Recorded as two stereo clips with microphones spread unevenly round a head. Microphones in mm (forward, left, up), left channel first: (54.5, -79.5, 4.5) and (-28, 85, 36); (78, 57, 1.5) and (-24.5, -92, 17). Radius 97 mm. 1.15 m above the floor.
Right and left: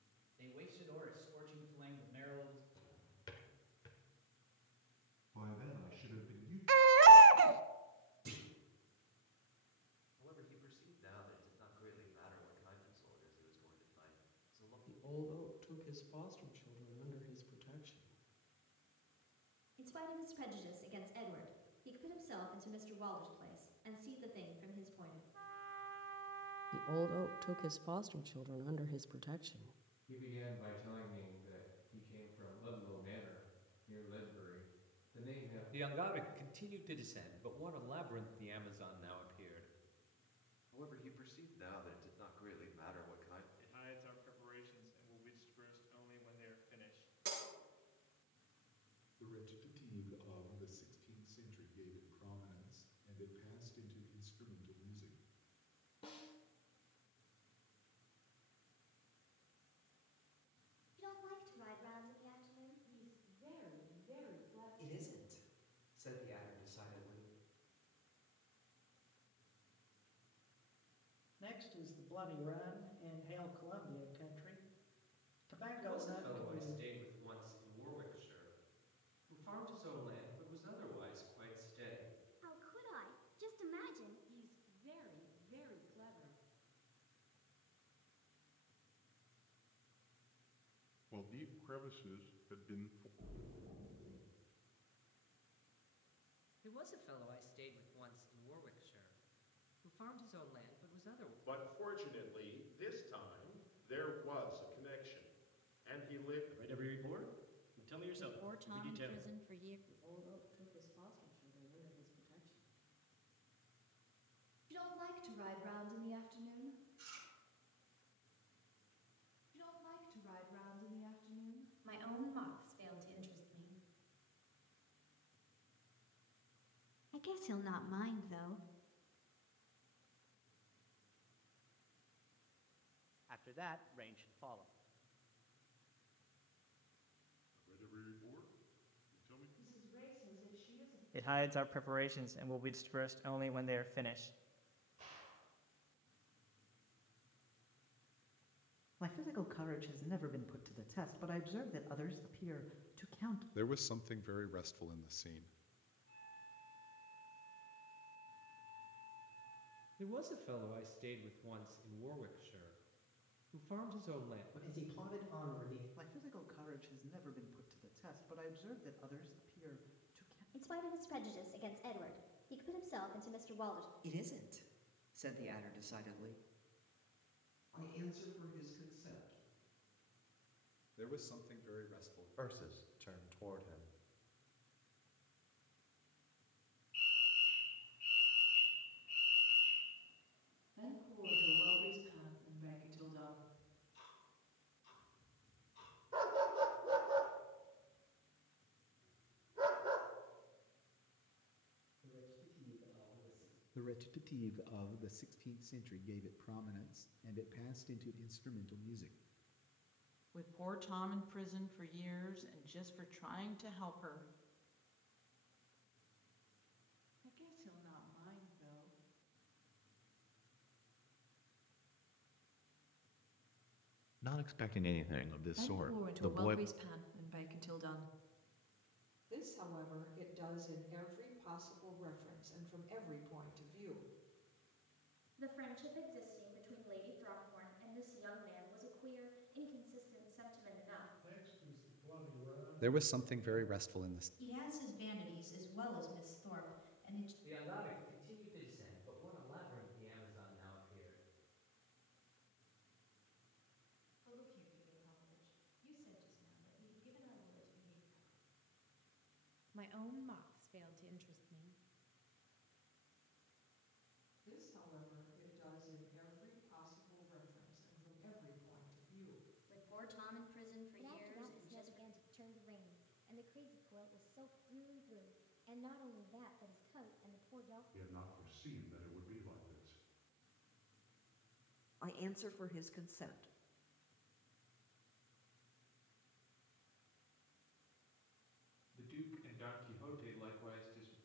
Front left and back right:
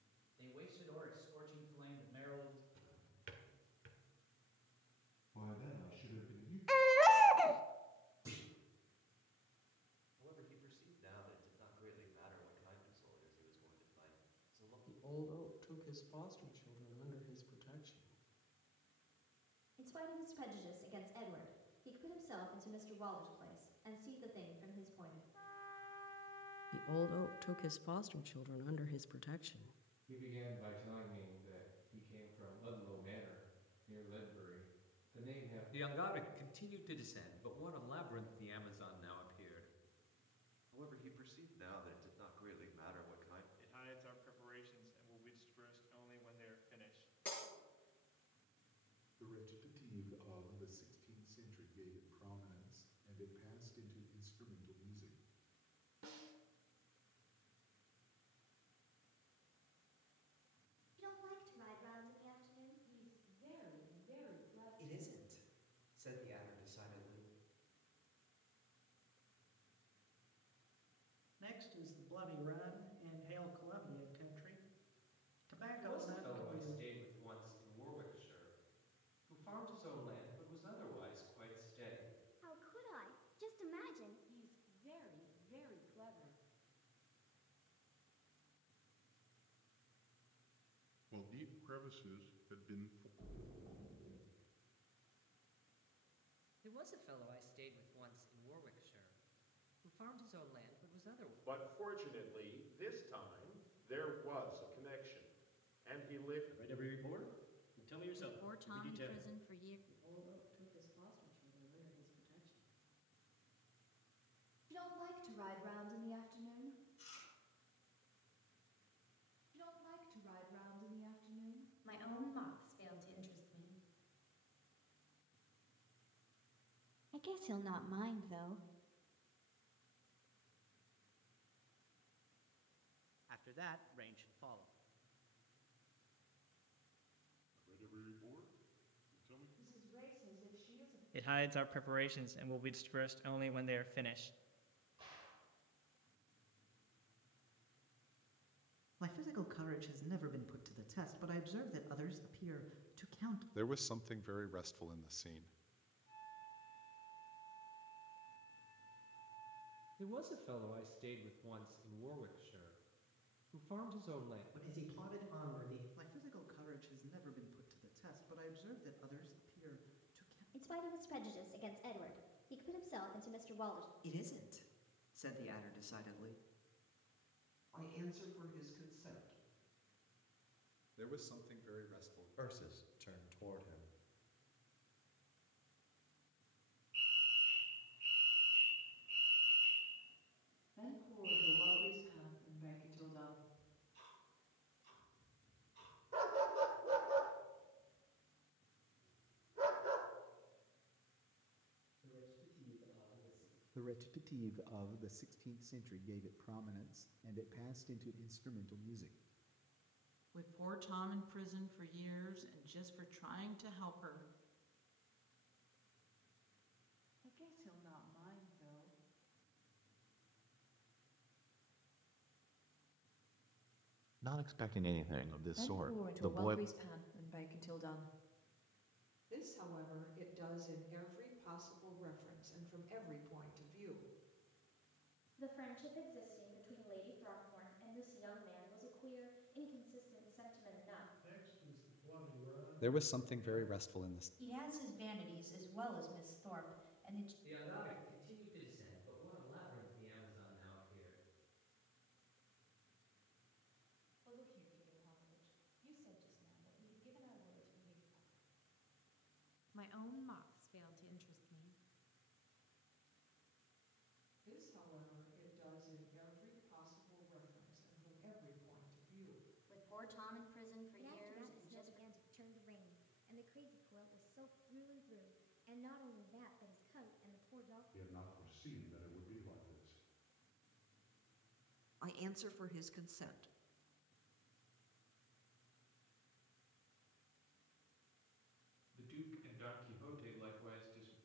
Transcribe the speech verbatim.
They wasted o'er a scorching flame the marrow. By then I should have been used. However, he perceived now that it did not greatly matter what kind of soldiers he was going to fight, so long the old oak took his foster children under his protection. In spite of his prejudice against Edward, he could put himself into Mister Walter's place and see the thing from his point of view. The old oak took his foster children under his protection. He began by telling me that he came from Ludlow Manor, near Ledbury. The name had... The Angara continued to descend, but what a labyrinth the Amazon now appeared. However, he perceived now that it did not greatly matter what kind... It hides our preparations and will be dispersed only when they are finished. The recitative of the sixteenth century gave it prominence, and it passed into instrumental music. You don't like to ride rounds in the afternoon? He's very, very clever. It isn't, said the Adder decidedly. Next is the Bloody Run in Hail Columbia country. Tobacco there was a fellow I stayed with once in Warwickshire, who farmed his own land but was otherwise quite steady. How could I? Just imagine. He's very, very clever. While deep crevices had been... There was a fellow I stayed with once in Warwickshire, who farmed his own land but was otherwise... But fortunately, this time, there was a connection. And he lived... Write every report? And tell me yourself. Before Tom in prison for years, the old oak took his foster children under his protection. You don't like to ride rounds in the afternoon? You don't like to ride rounds in the afternoon? My own moths fail to interest me. I guess he'll not mind, though. After that, rain should follow. I read every report. Tell me. Missus Ray says that she is a... It hides our preparations and will be dispersed only when they are finished. My physical courage has never been put to the test, but I observe that others appear to count. There was something very restful in the scene. There was a fellow I stayed with once in Warwickshire, who farmed his own land. But as he plodded onward, he... My physical courage has never been put to the test, but I observe that others appear to count. In spite of his prejudice against Edward, he could put himself into Mister Walter's... It isn't, said the Adder decidedly. I answer for his consent. There was something very restful. Ursus turned toward him. Then forward to Welby's path and back until dawn. The recitative of the sixteenth century gave it prominence, and it passed into instrumental music. With poor Tom in prison for years, and just for trying to help her. I guess he'll not mind, though. Not expecting anything of this and sort, the boy... pen and bake until done. This, however, it does in every possible reference and from every point of view. The friendship existing between Lady Throckmorton and this young man was a queer, inconsistent sentiment enough. Next is the Bloody Run. There was something very restful in this. He has his vanities as well as Miss Thorpe, and it... The Angara continued to descend, but what a labyrinth the Amazon now appeared. But look here, Peter Popovich. You said just now that we had given our word to behave properly. My own moths failed to interest me. This, however, it does in every possible reference and from every point of view. With poor Tom in prison for but years, and snow just began to turn to rain, and the crazy quilt was soaked through and through. And not only that, but his coat and the poor dog. He had not foreseen that it would be like this. I answer for his consent. The Duke and Don Quixote likewise disappeared.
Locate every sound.
0.4 s a man speaking: 165° left, 5 m
2.8 s a drawer: 140° right, 1.7 m
5.3 s a man speaking: 120° left, 7 m
6.7 s a baby crying: 145° left, 0.5 m
8.2 s a clunk: 160° left, 6 m
10.2 s a man speaking: 85° right, 5 m
14.9 s a woman speaking: 15° right, 2 m
19.8 s a woman speaking: 160° left, 2.5 m
25.3 s a trumpet: 120° left, 0.8 m
26.7 s a woman speaking: 45° left, 0.6 m
30.1 s a man speaking: 85° right, 7 m
35.7 s a man speaking: 65° left, 1.8 m
40.7 s a man speaking: 100° right, 2.5 m
43.6 s a man speaking: 30° right, 2.5 m
47.2 s breaking glass: 140° left, 5.5 m
49.2 s a man speaking: 45° right, 3.5 m
56.0 s a snare drum: 130° right, 1.9 m
61.0 s a woman speaking: 110° right, 4 m
62.9 s a woman speaking: 170° right, 4 m
64.8 s a man speaking: 100° right, 6 m
71.4 s a man speaking: 130° right, 2.5 m
75.8 s a man speaking: 140° left, 7 m
82.4 s a woman speaking: 145° left, 1.2 m
84.3 s a woman speaking: 155° left, 2.5 m
91.1 s a man speaking: 140° right, 1.3 m
93.2 s a splash: 170° left, 6 m
96.6 s a man speaking: 85° right, 1.2 m
101.4 s a man speaking: 50° right, 3 m
106.5 s a man speaking: 100° left, 2.5 m
108.2 s a woman speaking: 60° left, 0.9 m
109.9 s a woman speaking: 170° right, 2 m
114.7 s a woman speaking: 160° left, 2.5 m
117.0 s chewing: 115° left, 4.5 m
119.5 s a woman speaking: 90° right, 1.9 m
121.8 s a woman speaking: 95° left, 3 m
127.1 s a woman speaking: 60° right, 1.2 m
133.3 s a man speaking: 155° right, 0.6 m
137.6 s a man speaking: 65° right, 2.5 m
139.6 s a woman speaking: 55° right, 4 m
141.1 s a man speaking: 165° right, 0.5 m
145.0 s a gunshot: 170° left, 2.5 m
149.0 s a man speaking: 140° right, 1.2 m
153.6 s a man speaking: 30° right, 0.5 m
156.1 s a flute: 100° left, 4 m
160.0 s a man speaking: 170° left, 0.9 m
164.5 s a man speaking: 130° right, 2.5 m
166.0 s a man speaking: 160° right, 2.0 m
170.5 s a woman speaking: 5° right, 1.8 m
174.0 s a man speaking: 75° left, 1.5 m
177.7 s a woman speaking: 35° right, 4.5 m
181.0 s a man speaking: 105° right, 2 m
182.4 s a man speaking: 20° left, 1.6 m
186.9 s a fire alarm: 105° right, 5 m
190.8 s a woman speaking: 135° left, 7.5 m
193.6 s ticking: 100° right, 7 m
196.1 s a dog barking: straight behind, 1.6 m
202.0 s a man speaking: 170° left, 6 m
203.8 s a man speaking: 50° right, 0.7 m
210.3 s a woman speaking: 150° right, 1.5 m
217.2 s a woman speaking: 155° left, 2 m
224.2 s a man speaking: 55° right, 0.6 m
225.6 s a woman speaking: 130° left, 1.3 m
229.3 s a woman speaking: straight behind, 3.5 m
235.4 s a woman speaking: 135° left, 7.5 m
241.2 s a man speaking: 175° right, 6.5 m
242.8 s a man speaking: 85° left, 0.5 m
244.4 s a woman speaking: 45° right, 6 m
247.4 s a man speaking: 165° right, 5 m
254.2 s a woman speaking: 70° right, 8.5 m
259.7 s a woman speaking: 65° left, 1.0 m
264.4 s a woman speaking: 85° right, 5.5 m
269.7 s a woman speaking: 20° right, 3 m
271.0 s a woman speaking: 175° right, 1.7 m
277.9 s a man speaking: 110° left, 3 m
282.0 s a woman speaking: 145° right, 0.8 m
288.9 s a man speaking: 130° right, 5 m